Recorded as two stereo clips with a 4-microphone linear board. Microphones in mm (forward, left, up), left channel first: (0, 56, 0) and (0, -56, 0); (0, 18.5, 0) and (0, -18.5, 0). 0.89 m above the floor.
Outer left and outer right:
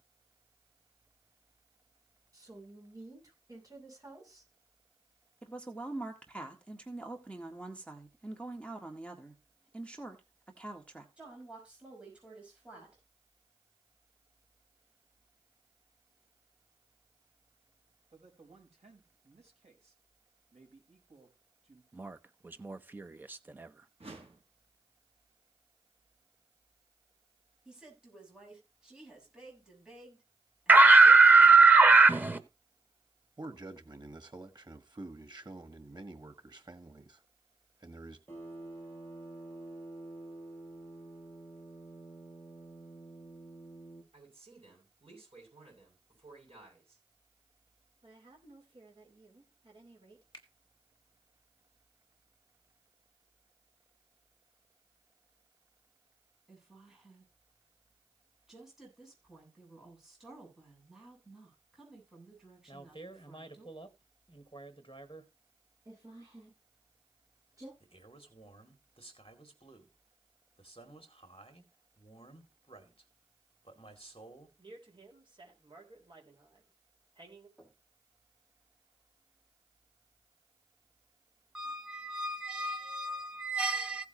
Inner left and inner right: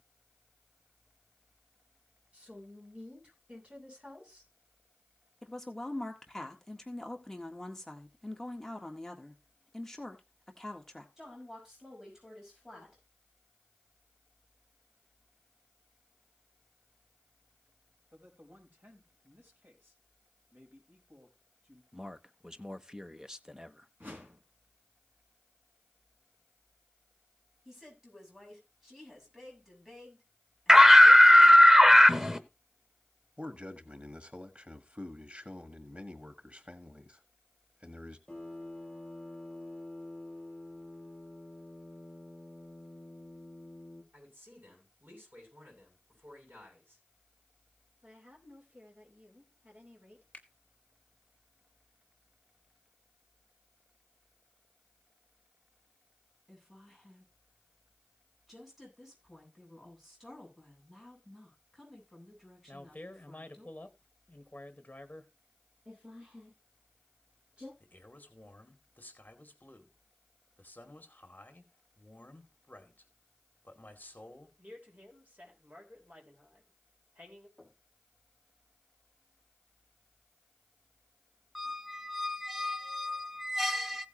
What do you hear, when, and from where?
2.3 s a woman speaking: 30° right (ahead or behind), 8 m
5.4 s a woman speaking: 10° left (ahead or behind), 1.6 m
11.2 s a woman speaking: 10° right (ahead or behind), 5.5 m
18.1 s a man speaking: 70° right (ahead or behind), 4.5 m
21.9 s a man speaking: 15° right (ahead or behind), 0.7 m
24.0 s a whoosh: 60° right (ahead or behind), 3 m
27.6 s a woman speaking: 5° right (ahead or behind), 5.5 m
30.7 s a scream: 15° right (ahead or behind), 1.0 m
33.4 s a man speaking: 40° right (ahead or behind), 1.6 m
38.3 s a piano: 20° left (ahead or behind), 4.5 m
44.1 s a man speaking: 60° right (ahead or behind), 7 m
48.0 s a woman speaking: 50° right (ahead or behind), 3.5 m
50.3 s a finger snap: 40° left (ahead or behind), 1.6 m
56.5 s a woman speaking: 5° right (ahead or behind), 8.5 m
62.7 s a man speaking: 45° left (ahead or behind), 1.3 m
65.8 s a woman speaking: 30° right (ahead or behind), 9.5 m
67.8 s a man speaking: 55° left (ahead or behind), 2.5 m
74.6 s a man speaking: 45° right (ahead or behind), 4.5 m
77.6 s knocking: centre (ahead or behind), 5 m
81.5 s a squeak: 10° right (ahead or behind), 0.6 m